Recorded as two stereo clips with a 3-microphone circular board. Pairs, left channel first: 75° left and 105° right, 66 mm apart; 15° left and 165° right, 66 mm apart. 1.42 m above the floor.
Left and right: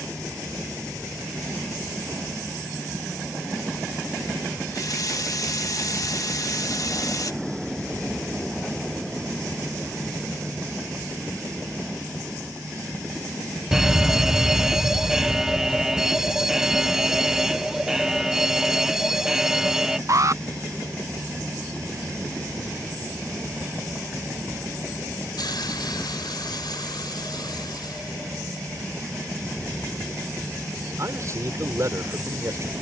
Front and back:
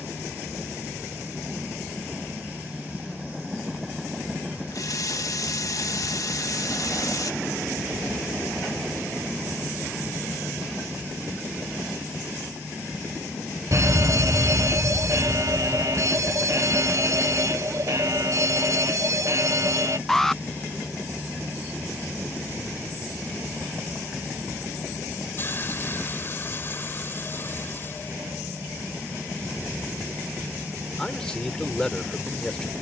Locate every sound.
4.7 s a running tap: 45° left
13.7 s a fire alarm: 175° left
20.1 s an alarm: 70° right
25.4 s a hiss: 70° left
31.0 s a man speaking: 60° right